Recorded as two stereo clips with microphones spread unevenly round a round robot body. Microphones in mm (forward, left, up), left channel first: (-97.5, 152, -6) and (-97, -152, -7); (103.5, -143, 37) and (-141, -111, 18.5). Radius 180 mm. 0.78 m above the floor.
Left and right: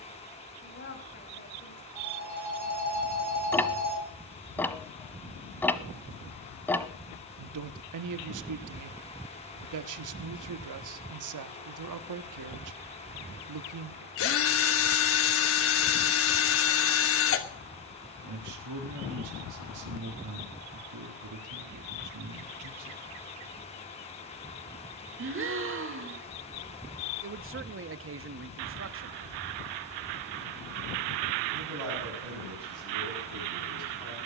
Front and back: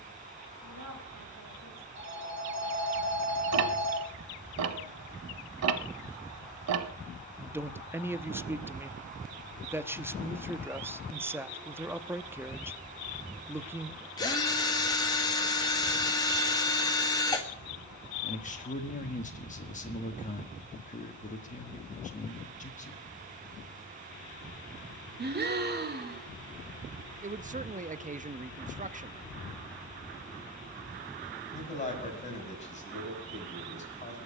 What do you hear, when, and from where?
0.6 s a woman speaking: 140° left, 4.5 m
1.9 s a phone ringing: 145° left, 6 m
3.5 s ticking: 175° left, 1.0 m
7.4 s a man speaking: 110° right, 1.0 m
14.2 s a drill: 70° left, 1.3 m
18.2 s a man speaking: 65° right, 1.8 m
25.2 s a gasp: 140° right, 1.5 m
27.2 s a man speaking: 135° right, 0.9 m
31.5 s a man speaking: 70° right, 7 m